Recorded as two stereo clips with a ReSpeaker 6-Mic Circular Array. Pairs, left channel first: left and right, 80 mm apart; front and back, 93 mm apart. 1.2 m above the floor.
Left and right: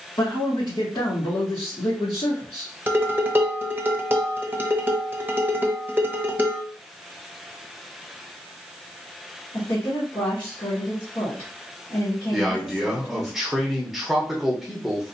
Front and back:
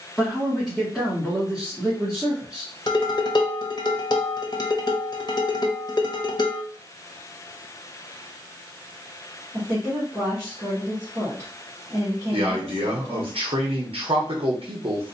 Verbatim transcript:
But how are we to get down below this liquid surface? A thicket of brush skirted his foot, and he came. The idea of training tropical people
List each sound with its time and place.
0.2 s a man speaking: 90° left, 1.9 m
2.9 s dishes clattering: 30° right, 0.7 m
9.5 s a woman speaking: 125° left, 1.9 m
12.3 s a man speaking: straight behind, 1.0 m